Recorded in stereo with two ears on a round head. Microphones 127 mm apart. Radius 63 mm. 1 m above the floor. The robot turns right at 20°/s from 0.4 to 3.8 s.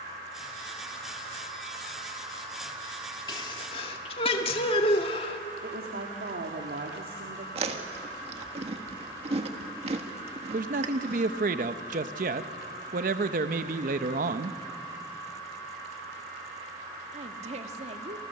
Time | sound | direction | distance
3.3 | a sneeze | 30° left (ahead or behind) | 1.8 m
5.6 | a woman speaking | 75° right (ahead or behind) | 1.8 m
7.5 | chewing | 40° right (ahead or behind) | 1.6 m
10.5 | a man speaking | 60° right (ahead or behind) | 1.0 m
17.1 | a woman speaking | 50° right (ahead or behind) | 1.7 m